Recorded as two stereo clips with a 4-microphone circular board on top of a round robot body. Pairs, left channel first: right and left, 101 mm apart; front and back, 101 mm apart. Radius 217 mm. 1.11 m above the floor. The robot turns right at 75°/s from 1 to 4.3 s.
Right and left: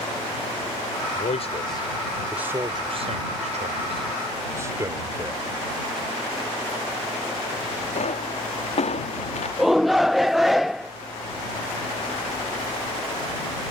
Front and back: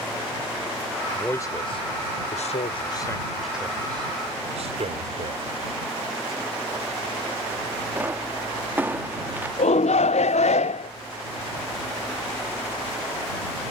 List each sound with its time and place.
1.1 s a man speaking: 80° right; by 5.5 s 155° left
8.0 s a pop: 105° right
9.6 s a shout: straight ahead